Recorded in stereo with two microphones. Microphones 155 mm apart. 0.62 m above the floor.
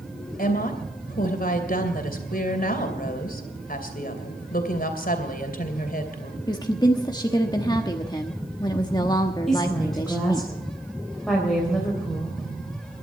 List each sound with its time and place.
0.4 s a woman speaking: 70° left (ahead or behind), 2.5 m
6.5 s a woman speaking: 25° left (ahead or behind), 1.0 m
9.5 s a woman speaking: centre (ahead or behind), 3.5 m